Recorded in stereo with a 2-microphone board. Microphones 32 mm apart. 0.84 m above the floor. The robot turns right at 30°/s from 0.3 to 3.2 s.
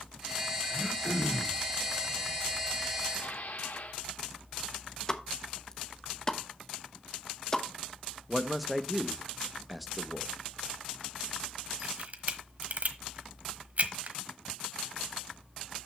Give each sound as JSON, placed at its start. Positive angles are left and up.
{"t": 0.7, "sound": "throat clearing", "side_deg": 0, "distance_m": 4.5}
{"t": 3.1, "sound": "dishes clattering", "side_deg": 65, "distance_m": 1.7}
{"t": 5.1, "sound": "a pop", "side_deg": 20, "distance_m": 1.1}
{"t": 8.3, "sound": "a man speaking", "side_deg": 0, "distance_m": 0.8}
{"t": 11.8, "sound": "a camera shutter", "side_deg": -50, "distance_m": 1.2}